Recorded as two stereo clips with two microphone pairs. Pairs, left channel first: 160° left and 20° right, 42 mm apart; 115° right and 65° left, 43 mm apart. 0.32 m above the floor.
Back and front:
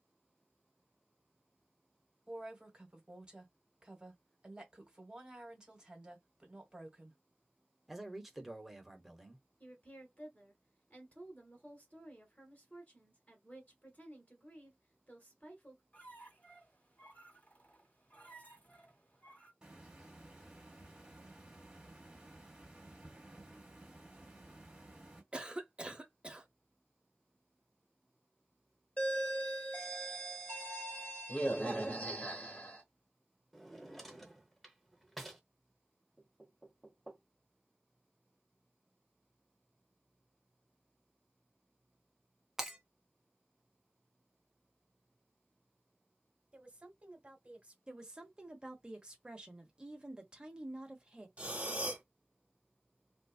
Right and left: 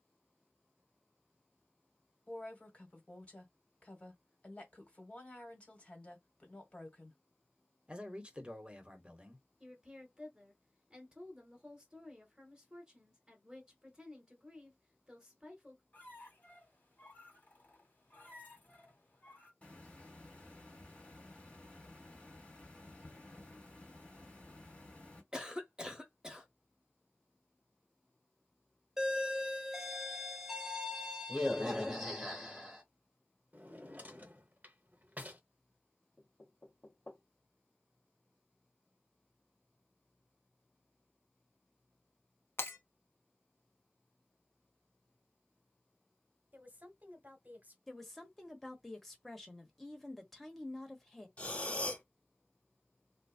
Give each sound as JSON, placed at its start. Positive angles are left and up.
{"t": 2.3, "sound": "a woman speaking", "azimuth_deg": -80, "distance_m": 1.6}
{"t": 7.9, "sound": "a man speaking", "azimuth_deg": 60, "distance_m": 0.9}
{"t": 9.6, "sound": "a woman speaking", "azimuth_deg": 130, "distance_m": 1.8}
{"t": 15.9, "sound": "a squeak", "azimuth_deg": -150, "distance_m": 1.5}
{"t": 19.6, "sound": "a hiss", "azimuth_deg": -80, "distance_m": 1.8}
{"t": 25.3, "sound": "a cough", "azimuth_deg": 0, "distance_m": 0.9}
{"t": 29.0, "sound": "a doorbell", "azimuth_deg": 150, "distance_m": 1.5}
{"t": 33.5, "sound": "a drawer", "azimuth_deg": 75, "distance_m": 0.8}
{"t": 36.2, "sound": "knocking", "azimuth_deg": -120, "distance_m": 0.6}
{"t": 42.6, "sound": "breaking glass", "azimuth_deg": -95, "distance_m": 0.7}
{"t": 46.5, "sound": "a woman speaking", "azimuth_deg": 25, "distance_m": 1.2}
{"t": 47.9, "sound": "a woman speaking", "azimuth_deg": -45, "distance_m": 1.0}
{"t": 51.4, "sound": "breathing", "azimuth_deg": -70, "distance_m": 1.2}